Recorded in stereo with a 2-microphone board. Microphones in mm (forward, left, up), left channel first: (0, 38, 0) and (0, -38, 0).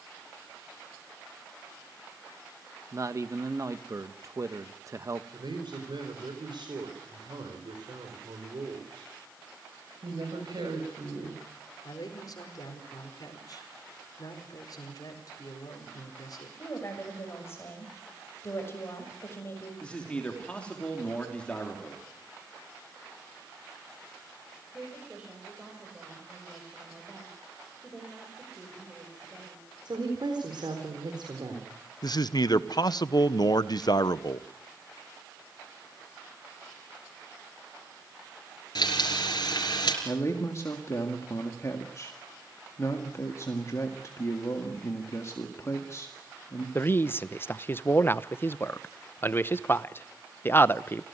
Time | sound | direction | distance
2.9 | a man speaking | 45° right (ahead or behind) | 1.4 m
5.3 | a man speaking | 90° right | 4 m
10.0 | a woman speaking | 80° right | 6 m
11.8 | a man speaking | 55° left (ahead or behind) | 4.5 m
16.6 | a woman speaking | 35° left (ahead or behind) | 6 m
19.8 | a man speaking | 15° left (ahead or behind) | 3.5 m
24.7 | a woman speaking | 15° right (ahead or behind) | 6 m
29.9 | a woman speaking | 80° right | 4 m
32.0 | a man speaking | 60° left (ahead or behind) | 0.9 m
38.8 | frying | 65° left (ahead or behind) | 4.5 m
40.0 | a man speaking | 40° left (ahead or behind) | 1.8 m
46.8 | a man speaking | 30° left (ahead or behind) | 0.7 m